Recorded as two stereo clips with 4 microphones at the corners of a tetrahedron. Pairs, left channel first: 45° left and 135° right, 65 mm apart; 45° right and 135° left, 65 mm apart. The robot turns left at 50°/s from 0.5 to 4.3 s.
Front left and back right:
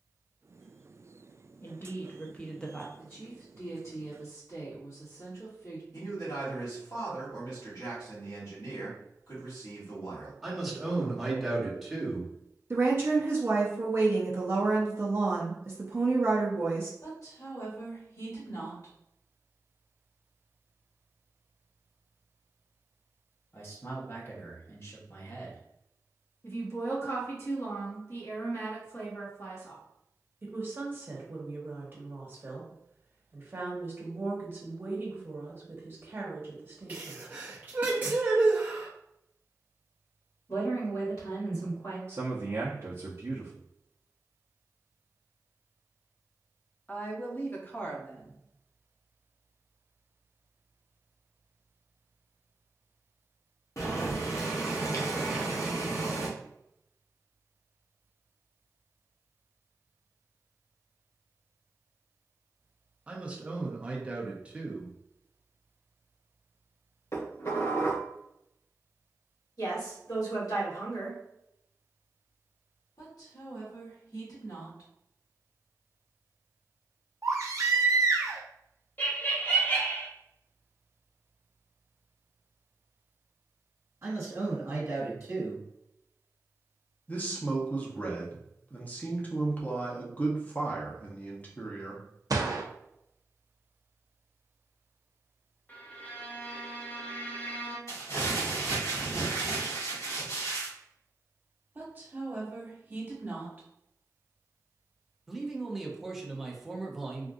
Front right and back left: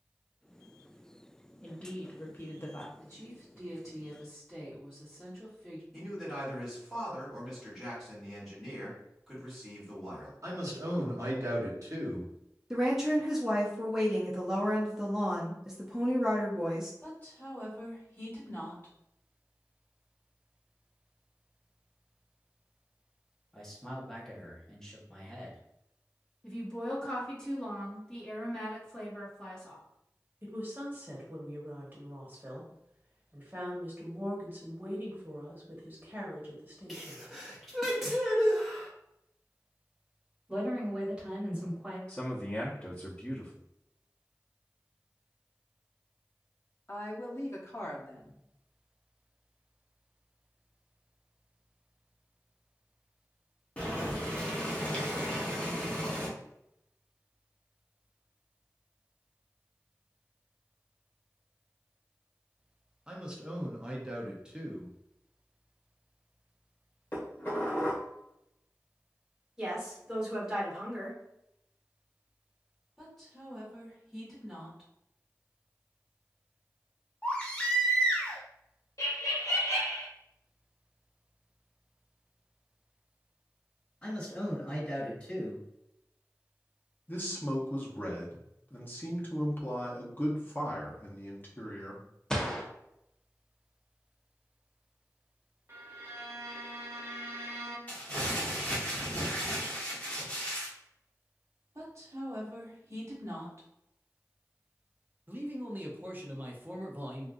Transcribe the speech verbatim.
Indeed, repeated the bat. The chief deity of the state was a central figure. He knew that either his father or Mister Jackson, the engineer, could receive the wire. I must own I doubted too. The rancher and his wife were waiting at the lower end of the lawn as the Pony Rider boys. But, however, he did not. I smiled back at her and shook my head. If you boil coffee too long, the aromatic flavor flies off. It was sunset when we arrived in Rossville and found Mister Morganson waiting for us with his carriage at the station. Loitering away the time in some quiet... Some of the anecdotes are beautiful. I will leave a card, then. I must own I doubted too. Yes, those who have died of hunger. But, however, he did not. I must own I doubted too. This smoke was red and seemed to imply a good fire in the interior. However, he did not. Leaving only a portion of my former volume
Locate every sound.
1.6 s a woman speaking: 20° left, 0.5 m; by 2.9 s 40° right, 0.5 m
3.0 s a woman speaking: 105° left, 1.9 m; by 5.8 s 35° left, 1.9 m
5.9 s a man speaking: 45° left, 2.0 m
10.4 s a man speaking: 135° left, 1.2 m
12.7 s a woman speaking: 145° right, 0.6 m
17.0 s a woman speaking: 15° left, 1.9 m
23.5 s a man speaking: 30° left, 0.9 m
26.4 s a woman speaking: 25° left, 1.4 m
30.4 s a woman speaking: 175° right, 1.1 m
36.9 s a sneeze: 125° right, 0.7 m
40.5 s a woman speaking: 60° left, 1.9 m
42.1 s a man speaking: 105° right, 0.7 m
46.9 s a woman speaking: 15° right, 0.8 m
53.8 s boiling: 20° left, 0.9 m
63.1 s a man speaking: 175° right, 0.7 m
67.1 s dishes clattering: 10° left, 1.6 m
69.6 s a woman speaking: 55° left, 1.8 m
73.0 s a woman speaking: 40° left, 1.7 m
77.2 s a baby crying: 115° right, 0.6 m
79.0 s laughter: 15° right, 1.2 m
84.0 s a man speaking: 100° right, 1.5 m
87.1 s a man speaking: 10° right, 0.8 m
92.3 s a gunshot: 125° right, 0.6 m
95.7 s a violin: 100° left, 0.7 m
97.9 s crumpling: 15° left, 1.6 m
101.8 s a woman speaking: 165° left, 1.3 m
105.3 s a man speaking: 140° left, 0.6 m